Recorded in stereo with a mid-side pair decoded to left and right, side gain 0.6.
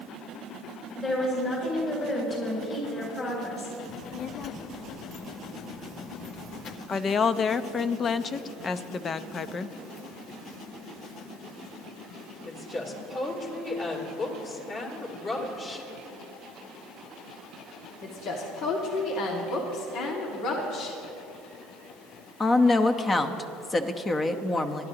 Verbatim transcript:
There was nothing in the room to impede their progress. Are they all there, friend Blanchett? Asked the bagpiper. It's just poetry and books and rubbish. It's just poetry and books and rubbish. On no account, said the curate warmly.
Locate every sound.
1.0 s a woman speaking: 35° left, 5 m
3.9 s a child speaking: 50° left, 0.6 m
6.9 s a woman speaking: 35° left, 0.7 m
12.4 s a woman speaking: 35° left, 3.5 m
18.0 s a woman speaking: 65° left, 2 m
22.4 s a woman speaking: 25° left, 1.1 m